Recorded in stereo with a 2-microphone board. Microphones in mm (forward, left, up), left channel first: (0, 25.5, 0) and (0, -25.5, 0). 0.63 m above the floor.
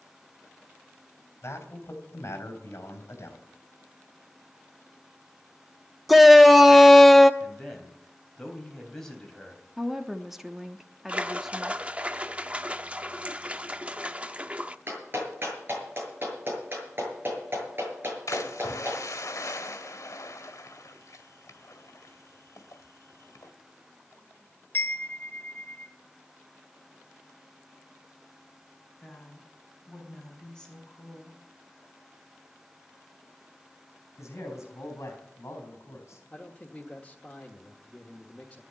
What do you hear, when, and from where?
1.4 s a man speaking: 55° left (ahead or behind), 3.5 m
6.1 s a shout: centre (ahead or behind), 0.8 m
7.4 s a man speaking: 10° left (ahead or behind), 3.5 m
9.8 s a woman speaking: 5° right (ahead or behind), 0.9 m
11.1 s a splash: 25° right (ahead or behind), 0.5 m
14.9 s a clap: 45° right (ahead or behind), 7.5 m
18.3 s a splash: 85° left, 1.7 m
24.7 s a chime: 40° left (ahead or behind), 1.1 m
29.0 s a woman speaking: 15° left (ahead or behind), 5 m
34.2 s a man speaking: 60° left (ahead or behind), 3.5 m
36.3 s a man speaking: 15° left (ahead or behind), 1.3 m